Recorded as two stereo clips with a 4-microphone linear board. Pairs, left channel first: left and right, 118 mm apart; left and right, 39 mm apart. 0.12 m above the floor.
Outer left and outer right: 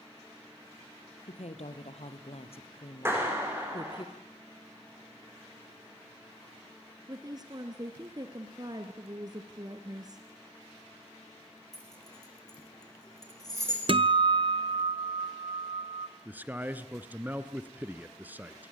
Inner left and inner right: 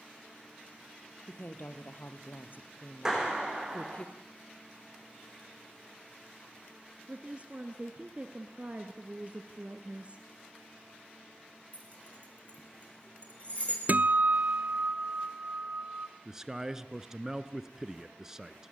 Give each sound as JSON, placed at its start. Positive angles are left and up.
{"t": 1.3, "sound": "a woman speaking", "side_deg": 65, "distance_m": 3.0}
{"t": 3.0, "sound": "a clap", "side_deg": -20, "distance_m": 7.5}
{"t": 7.1, "sound": "a woman speaking", "side_deg": -35, "distance_m": 1.5}
{"t": 11.7, "sound": "keys jangling", "side_deg": 30, "distance_m": 6.0}
{"t": 13.9, "sound": "a guitar", "side_deg": -50, "distance_m": 0.6}
{"t": 16.2, "sound": "a man speaking", "side_deg": -15, "distance_m": 1.2}